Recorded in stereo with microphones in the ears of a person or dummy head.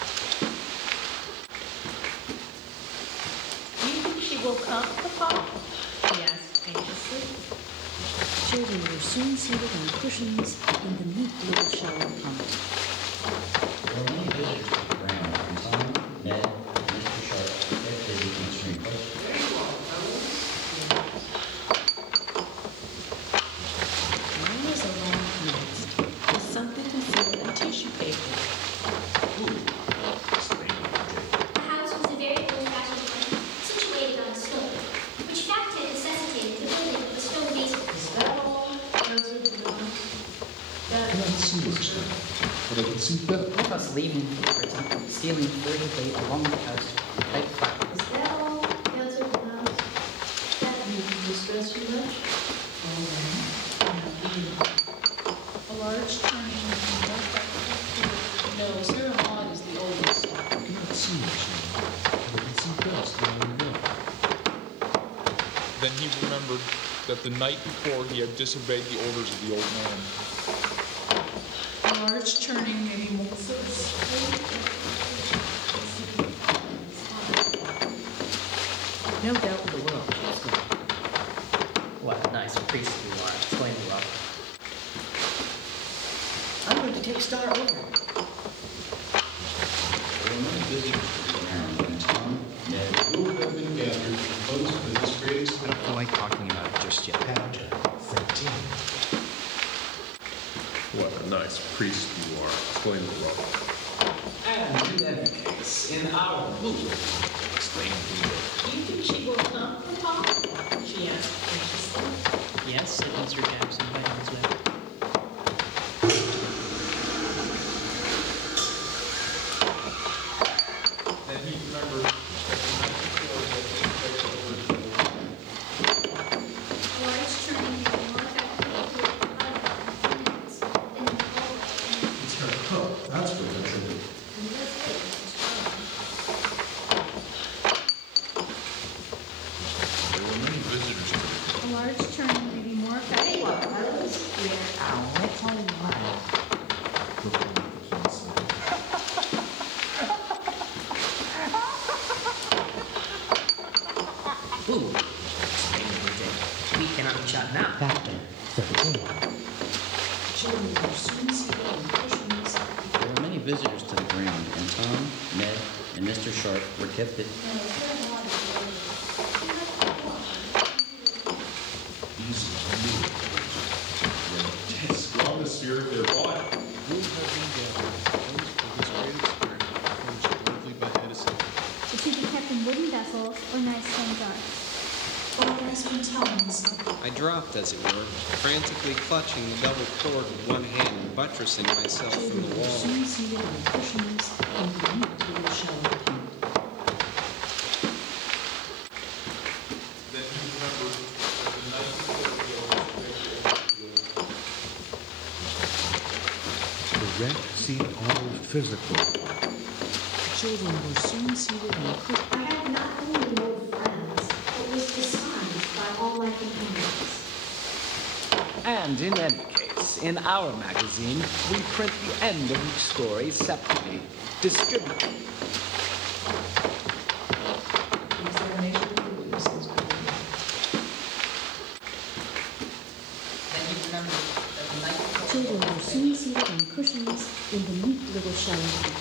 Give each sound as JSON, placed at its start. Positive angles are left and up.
{"t": 3.8, "sound": "a woman speaking", "side_deg": 10, "distance_m": 1.9}
{"t": 8.4, "sound": "a woman speaking", "side_deg": -45, "distance_m": 0.7}
{"t": 13.8, "sound": "a man speaking", "side_deg": 45, "distance_m": 5.0}
{"t": 19.2, "sound": "a woman speaking", "side_deg": -80, "distance_m": 5.0}
{"t": 24.4, "sound": "a woman speaking", "side_deg": 35, "distance_m": 1.5}
{"t": 29.4, "sound": "a man speaking", "side_deg": 20, "distance_m": 1.9}
{"t": 31.6, "sound": "a woman speaking", "side_deg": -85, "distance_m": 6.0}
{"t": 37.9, "sound": "a woman speaking", "side_deg": -85, "distance_m": 5.0}
{"t": 41.0, "sound": "a man speaking", "side_deg": -5, "distance_m": 1.6}
{"t": 43.5, "sound": "a man speaking", "side_deg": 15, "distance_m": 1.5}
{"t": 47.9, "sound": "a woman speaking", "side_deg": -65, "distance_m": 4.5}
{"t": 52.8, "sound": "a woman speaking", "side_deg": -50, "distance_m": 3.5}
{"t": 55.7, "sound": "a woman speaking", "side_deg": 15, "distance_m": 6.5}
{"t": 58.5, "sound": "a woman speaking", "side_deg": 35, "distance_m": 2.0}
{"t": 60.6, "sound": "a man speaking", "side_deg": 55, "distance_m": 0.8}
{"t": 65.8, "sound": "a man speaking", "side_deg": -35, "distance_m": 0.6}
{"t": 71.9, "sound": "a woman speaking", "side_deg": 50, "distance_m": 2.0}
{"t": 73.3, "sound": "a woman speaking", "side_deg": -60, "distance_m": 3.5}
{"t": 79.2, "sound": "a woman speaking", "side_deg": 10, "distance_m": 1.0}
{"t": 82.0, "sound": "a man speaking", "side_deg": -60, "distance_m": 1.4}
{"t": 86.7, "sound": "a man speaking", "side_deg": -20, "distance_m": 1.9}
{"t": 90.2, "sound": "a man speaking", "side_deg": -40, "distance_m": 7.0}
{"t": 92.9, "sound": "a man speaking", "side_deg": 5, "distance_m": 4.0}
{"t": 95.6, "sound": "a man speaking", "side_deg": -5, "distance_m": 0.6}
{"t": 97.2, "sound": "a man speaking", "side_deg": 25, "distance_m": 3.5}
{"t": 100.9, "sound": "a man speaking", "side_deg": 60, "distance_m": 1.1}
{"t": 104.4, "sound": "a man speaking", "side_deg": 55, "distance_m": 3.5}
{"t": 106.6, "sound": "a man speaking", "side_deg": 0, "distance_m": 1.8}
{"t": 108.7, "sound": "a woman speaking", "side_deg": 30, "distance_m": 5.5}
{"t": 112.7, "sound": "a man speaking", "side_deg": -75, "distance_m": 1.2}
{"t": 116.0, "sound": "a drill", "side_deg": -10, "distance_m": 2.0}
{"t": 121.2, "sound": "a man speaking", "side_deg": -10, "distance_m": 2.0}
{"t": 126.9, "sound": "a woman speaking", "side_deg": -85, "distance_m": 5.0}
{"t": 132.2, "sound": "a woman speaking", "side_deg": -85, "distance_m": 6.5}
{"t": 134.3, "sound": "a woman speaking", "side_deg": -35, "distance_m": 2.0}
{"t": 140.1, "sound": "a man speaking", "side_deg": -70, "distance_m": 1.3}
{"t": 141.6, "sound": "a woman speaking", "side_deg": 55, "distance_m": 0.7}
{"t": 143.2, "sound": "a woman speaking", "side_deg": 30, "distance_m": 3.5}
{"t": 144.8, "sound": "a man speaking", "side_deg": 70, "distance_m": 0.7}
{"t": 148.6, "sound": "laughter", "side_deg": -10, "distance_m": 1.0}
{"t": 154.7, "sound": "a man speaking", "side_deg": -55, "distance_m": 1.3}
{"t": 157.8, "sound": "a man speaking", "side_deg": -25, "distance_m": 0.6}
{"t": 160.3, "sound": "a woman speaking", "side_deg": -60, "distance_m": 4.0}
{"t": 163.0, "sound": "a man speaking", "side_deg": -35, "distance_m": 0.8}
{"t": 167.3, "sound": "a woman speaking", "side_deg": -45, "distance_m": 5.5}
{"t": 172.1, "sound": "a man speaking", "side_deg": -40, "distance_m": 1.8}
{"t": 175.1, "sound": "a man speaking", "side_deg": 45, "distance_m": 1.8}
{"t": 176.7, "sound": "a man speaking", "side_deg": -50, "distance_m": 0.7}
{"t": 181.9, "sound": "a woman speaking", "side_deg": -55, "distance_m": 0.7}
{"t": 185.4, "sound": "a woman speaking", "side_deg": -60, "distance_m": 4.5}
{"t": 187.0, "sound": "a man speaking", "side_deg": 45, "distance_m": 0.7}
{"t": 192.0, "sound": "a woman speaking", "side_deg": 55, "distance_m": 1.1}
{"t": 200.1, "sound": "a man speaking", "side_deg": -45, "distance_m": 3.0}
{"t": 207.0, "sound": "a man speaking", "side_deg": 10, "distance_m": 0.6}
{"t": 210.3, "sound": "a woman speaking", "side_deg": 20, "distance_m": 0.6}
{"t": 212.3, "sound": "a woman speaking", "side_deg": -15, "distance_m": 5.5}
{"t": 218.6, "sound": "a man speaking", "side_deg": -5, "distance_m": 0.5}
{"t": 225.0, "sound": "a snare drum", "side_deg": -45, "distance_m": 1.0}
{"t": 228.2, "sound": "a woman speaking", "side_deg": -35, "distance_m": 4.0}
{"t": 233.5, "sound": "a man speaking", "side_deg": -15, "distance_m": 5.5}
{"t": 235.2, "sound": "a woman speaking", "side_deg": -10, "distance_m": 0.7}